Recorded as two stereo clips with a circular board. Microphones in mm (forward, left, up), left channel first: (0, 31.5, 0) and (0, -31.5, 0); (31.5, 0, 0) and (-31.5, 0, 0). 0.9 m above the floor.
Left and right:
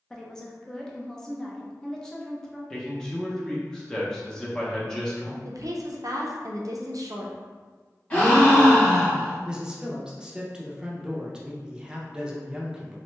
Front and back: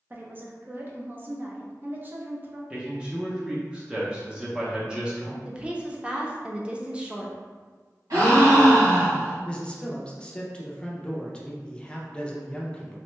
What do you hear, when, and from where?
0.1 s a woman speaking: 160° left, 0.6 m
2.7 s a man speaking: 145° left, 0.7 m
5.5 s a woman speaking: 110° right, 0.5 m
8.1 s a gasp: 160° left, 1.7 m
9.4 s a man speaking: 40° right, 0.5 m